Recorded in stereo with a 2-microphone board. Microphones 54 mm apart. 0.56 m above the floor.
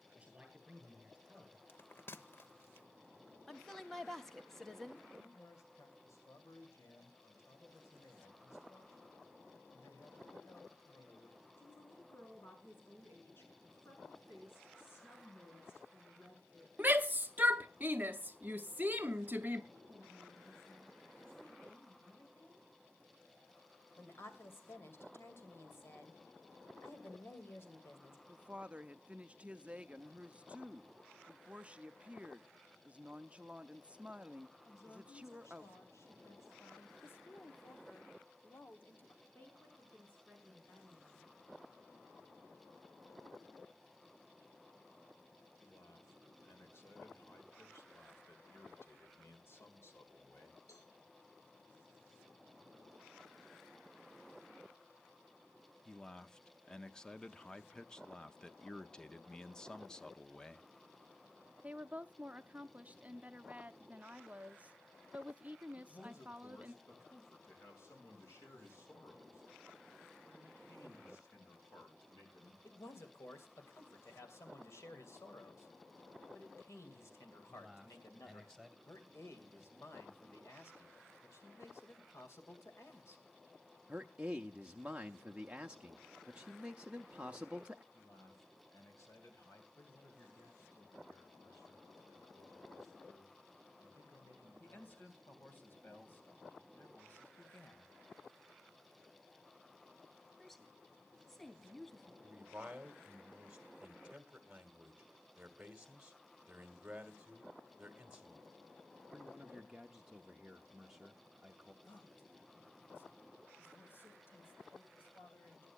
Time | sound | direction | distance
0.1 | a man speaking | 25° right (ahead or behind) | 8.5 m
1.7 | a bell | 45° left (ahead or behind) | 1.0 m
3.5 | a woman speaking | 5° left (ahead or behind) | 1.1 m
5.1 | a man speaking | 70° left (ahead or behind) | 3.5 m
11.6 | a woman speaking | 45° left (ahead or behind) | 6 m
16.8 | a shout | 35° right (ahead or behind) | 0.8 m
19.7 | a woman speaking | 25° left (ahead or behind) | 8 m
24.0 | a woman speaking | 50° left (ahead or behind) | 2.5 m
28.3 | a woman speaking | 25° right (ahead or behind) | 0.6 m
34.6 | a woman speaking | 65° left (ahead or behind) | 3 m
37.0 | a woman speaking | 45° left (ahead or behind) | 1.3 m
39.2 | a woman speaking | 30° left (ahead or behind) | 6.5 m
45.6 | a man speaking | 55° left (ahead or behind) | 2.5 m
50.7 | a cowbell | 70° left (ahead or behind) | 3.5 m
55.9 | a man speaking | 15° left (ahead or behind) | 0.6 m
61.6 | a woman speaking | 30° right (ahead or behind) | 0.7 m
65.7 | a man speaking | 60° left (ahead or behind) | 6.5 m
72.6 | a man speaking | 65° left (ahead or behind) | 3 m
77.5 | a man speaking | 5° left (ahead or behind) | 2 m
78.8 | a man speaking | 60° left (ahead or behind) | 2.5 m
83.9 | a man speaking | 20° right (ahead or behind) | 0.7 m
87.9 | a man speaking | 65° left (ahead or behind) | 4 m
89.8 | a man speaking | 85° left | 6 m
94.6 | a man speaking | 40° left (ahead or behind) | 3 m
100.4 | a woman speaking | 10° left (ahead or behind) | 4 m
102.2 | a man speaking | 20° right (ahead or behind) | 2.5 m
109.1 | a man speaking | 10° right (ahead or behind) | 0.8 m
111.8 | a man speaking | 45° left (ahead or behind) | 2.5 m